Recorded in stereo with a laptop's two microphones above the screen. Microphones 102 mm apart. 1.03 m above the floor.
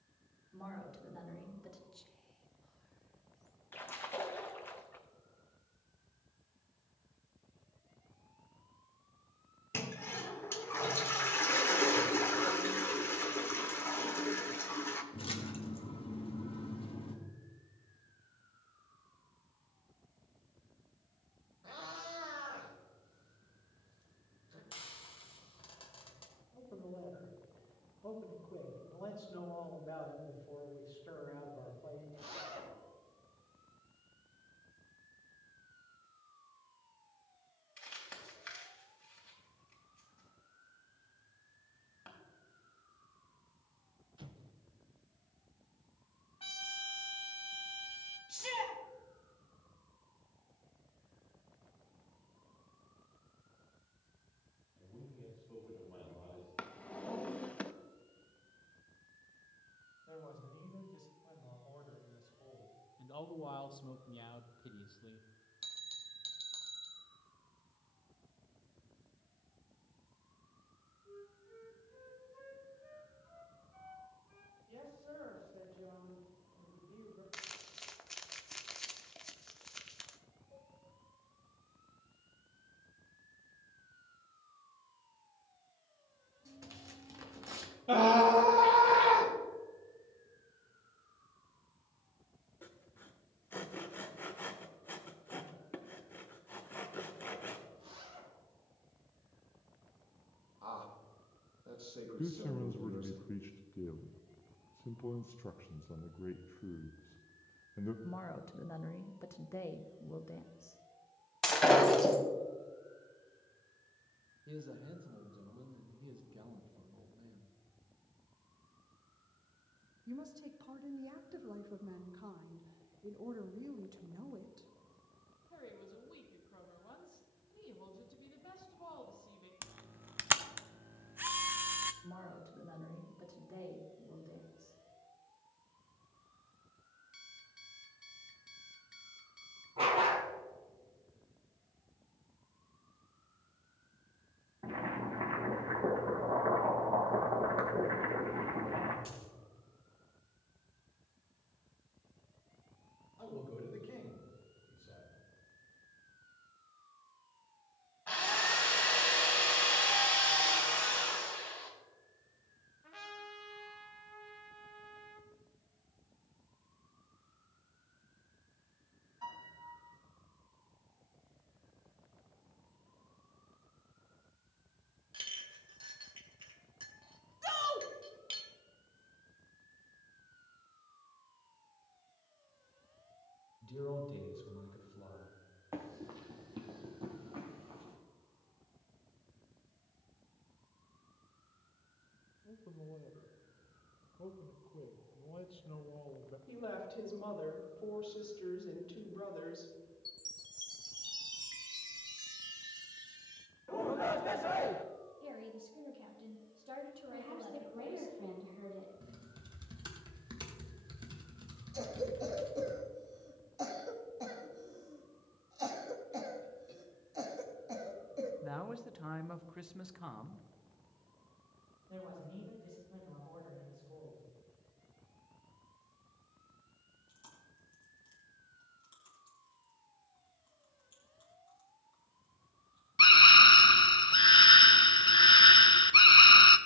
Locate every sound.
0.5 s a woman speaking: 5° right (ahead or behind), 3.5 m
1.9 s whispering: 5° left (ahead or behind), 0.7 m
3.7 s a splash: 20° left (ahead or behind), 0.8 m
9.7 s a toilet flushing: 25° left (ahead or behind), 0.8 m
15.1 s a splash: 65° left (ahead or behind), 1.2 m
21.6 s a cat meowing: 50° right (ahead or behind), 2.5 m
24.7 s frying: 60° left (ahead or behind), 1.4 m
26.5 s a man speaking: 35° left (ahead or behind), 2.5 m
32.1 s a zipper: 70° right (ahead or behind), 2 m
37.8 s crumpling: 10° left (ahead or behind), 3.5 m
44.2 s an explosion: 50° right (ahead or behind), 0.6 m
46.4 s a trumpet: 70° left (ahead or behind), 1.6 m
48.3 s a shout: 5° right (ahead or behind), 3 m
54.8 s a man speaking: 10° left (ahead or behind), 5 m
56.6 s a drawer: 15° left (ahead or behind), 0.5 m
60.1 s a man speaking: 40° left (ahead or behind), 2.5 m
63.0 s a man speaking: 50° left (ahead or behind), 0.6 m
65.6 s a bell: 70° right (ahead or behind), 1.0 m
71.0 s a flute: 15° right (ahead or behind), 2.5 m
74.7 s a woman speaking: 80° right, 3.5 m
77.3 s crumpling: 5° left (ahead or behind), 0.6 m
80.5 s a cowbell: 60° right (ahead or behind), 4.5 m
86.5 s tearing paper: 30° right (ahead or behind), 1.2 m
87.9 s a scream: 65° right (ahead or behind), 1.5 m
92.6 s sawing: 20° left (ahead or behind), 1.0 m
97.8 s a zipper: 60° right (ahead or behind), 2.5 m
100.6 s a man speaking: 60° right (ahead or behind), 1.9 m
102.2 s a man speaking: 25° left (ahead or behind), 0.6 m
108.0 s a woman speaking: 25° left (ahead or behind), 0.5 m
111.4 s breaking glass: 5° left (ahead or behind), 2.5 m
114.5 s a man speaking: 55° right (ahead or behind), 1.3 m
120.1 s a woman speaking: 40° right (ahead or behind), 0.8 m
125.5 s a woman speaking: 50° left (ahead or behind), 1.4 m
129.6 s a camera shutter: 20° right (ahead or behind), 0.6 m
132.0 s a woman speaking: 30° right (ahead or behind), 3.5 m
137.1 s an alarm clock: 10° right (ahead or behind), 1.9 m
139.8 s a dog barking: 70° right (ahead or behind), 3 m
144.6 s boiling: 55° right (ahead or behind), 1.4 m
149.1 s a dropped coin: 70° right (ahead or behind), 3.5 m
153.2 s a man speaking: 30° left (ahead or behind), 3 m
158.1 s a drill: 15° left (ahead or behind), 2.5 m
162.8 s a trumpet: 5° left (ahead or behind), 1.3 m
169.2 s a piano: 45° right (ahead or behind), 5 m
175.1 s a clink: 55° right (ahead or behind), 1.3 m
177.4 s a shout: 35° right (ahead or behind), 1.0 m
183.6 s a man speaking: 65° left (ahead or behind), 2.5 m
185.7 s running footsteps: 25° right (ahead or behind), 1.3 m; by 188.0 s 65° right (ahead or behind), 2.5 m
192.4 s a man speaking: 70° left (ahead or behind), 0.9 m
196.5 s a woman speaking: 55° left (ahead or behind), 2 m
200.1 s a chime: 45° right (ahead or behind), 1.3 m
203.7 s a shout: 25° left (ahead or behind), 0.7 m
205.2 s a woman speaking: 60° right (ahead or behind), 1.8 m
207.1 s a woman speaking: 55° right (ahead or behind), 4 m
209.0 s typing on a keyboard: 50° right (ahead or behind), 1.3 m
211.7 s a cough: 35° right (ahead or behind), 1.3 m
218.4 s a man speaking: 5° right (ahead or behind), 0.7 m
221.9 s a man speaking: 50° right (ahead or behind), 3.5 m
227.1 s chewing: 50° left (ahead or behind), 2 m
233.0 s a scream: 50° left (ahead or behind), 0.6 m